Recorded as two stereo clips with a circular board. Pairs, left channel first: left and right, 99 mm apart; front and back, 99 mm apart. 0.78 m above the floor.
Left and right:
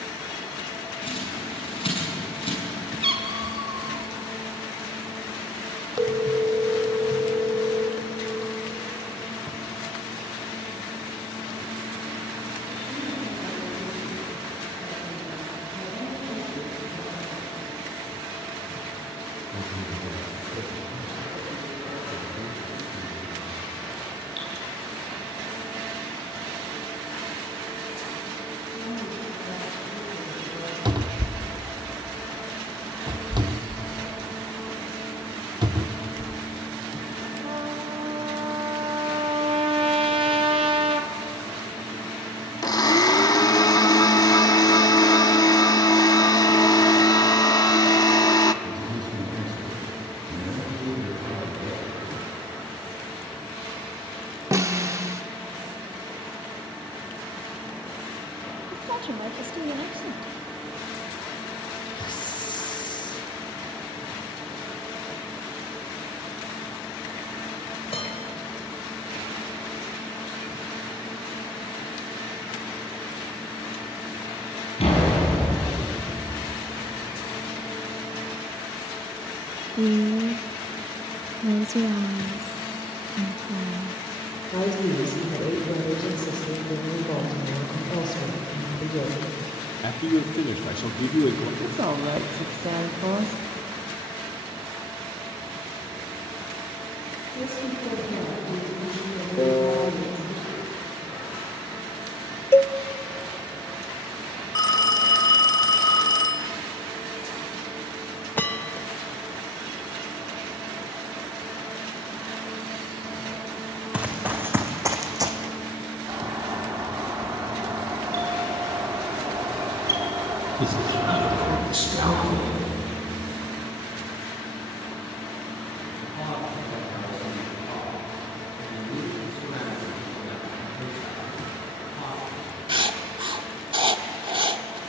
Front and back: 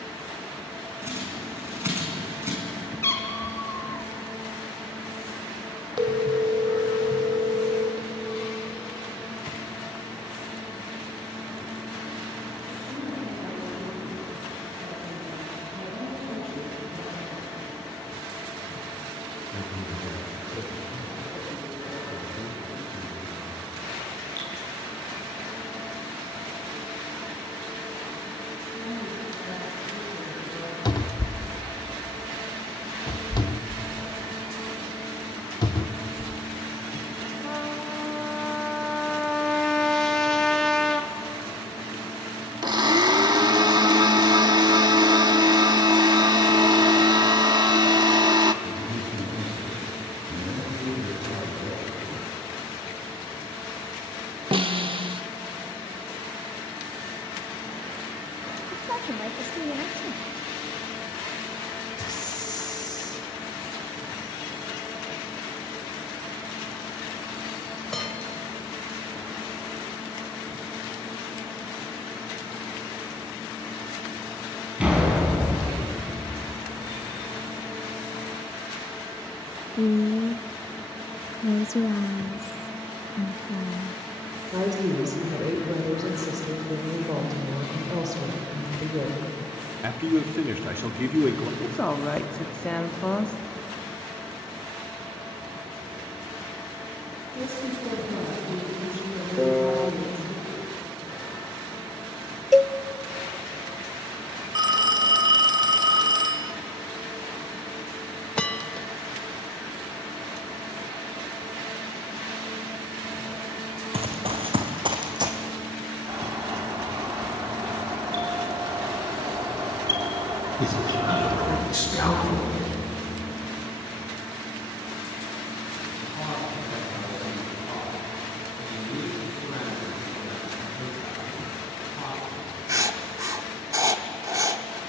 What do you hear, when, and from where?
1.0 s a bird: 115° left, 7 m
3.0 s a cat meowing: 65° right, 2 m
6.0 s a phone ringing: 140° right, 1.9 m
12.9 s a woman speaking: 165° left, 9.5 m
19.5 s a man speaking: 70° right, 7 m
24.4 s dripping: 65° left, 6.5 m
28.7 s a woman speaking: 65° left, 8.5 m
30.9 s a cupboard door: 45° right, 0.8 m
37.4 s a trumpet: 85° right, 1.8 m
42.6 s a blender: 140° left, 1.0 m
48.6 s a man speaking: 135° right, 9.5 m
54.5 s a snare drum: 150° right, 0.8 m
58.7 s a woman speaking: 110° right, 1.4 m
62.0 s a hiss: 50° left, 1.0 m
67.9 s a bell: 85° left, 4 m
74.8 s a door slam: 100° left, 6 m
79.7 s a woman speaking: 50° right, 0.5 m
84.5 s a woman speaking: 130° left, 3 m
89.8 s a man speaking: 115° left, 1.5 m
91.6 s a woman speaking: 80° right, 1.1 m
97.3 s a woman speaking: 115° left, 9 m
99.4 s a piano: 90° left, 0.6 m
102.5 s a cowbell: 100° left, 0.5 m
104.5 s a phone ringing: 135° left, 0.7 m
108.4 s a bell: 60° left, 1.0 m
113.9 s running footsteps: 170° right, 2.5 m; by 115.3 s 135° right, 2 m
116.1 s a doorbell: 140° right, 3 m
120.6 s a man speaking: 60° right, 7 m
126.0 s a man speaking: 60° left, 8 m
132.7 s writing: 125° right, 1.2 m